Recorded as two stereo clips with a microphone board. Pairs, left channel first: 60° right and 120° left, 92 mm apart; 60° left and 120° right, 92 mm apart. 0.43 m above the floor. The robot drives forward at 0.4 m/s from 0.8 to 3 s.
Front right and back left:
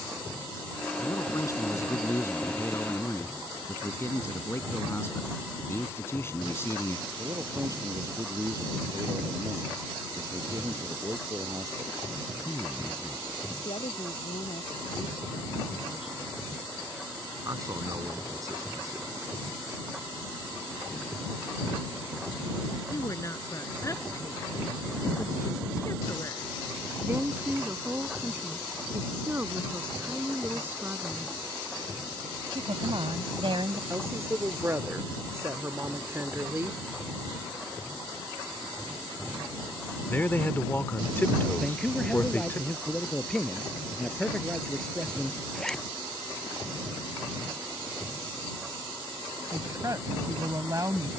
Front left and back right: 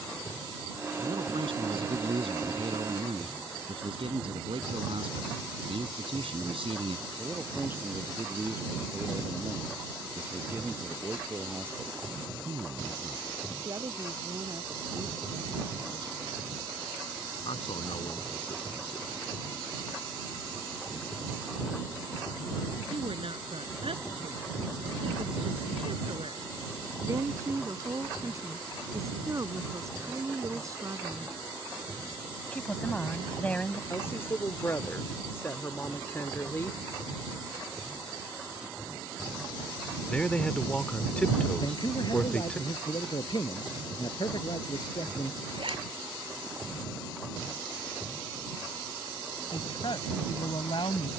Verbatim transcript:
Harold Frenchman was a big loser and paid all our money, which was given to the Blakeville Hospital, the institution receiving... Harold Frenchman was a big loser and paid all our money, which was given to the Blakeville Hospital. Come on, listen. The other girls ran off with twenty thousand dollars cash in their pockets. I saw Noah with his sixpence left. You were not brought up to work. It was just temporary. Very soon the whole country was filled with those tiny little strawberries. She put them on, wearing the... Elsie's little brother, said her mama tenderly. There they had to walk on tiptoes. Vancouver has a right to his political opinions and a perfect right to express them. I trust you will allow me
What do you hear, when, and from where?
1.0 s a man speaking: 110° right; by 7.1 s 125° right
7.2 s a man speaking: 175° left
12.3 s a man speaking: 140° right
13.7 s a woman speaking: 75° right
17.4 s a man speaking: 70° left
22.9 s a woman speaking: 115° right
27.0 s a woman speaking: 175° right
32.5 s a woman speaking: 135° left
33.9 s a woman speaking: 90° left
40.1 s a man speaking: 10° right
41.6 s a man speaking: 25° left
45.5 s a zipper: 145° right
49.5 s a woman speaking: 70° left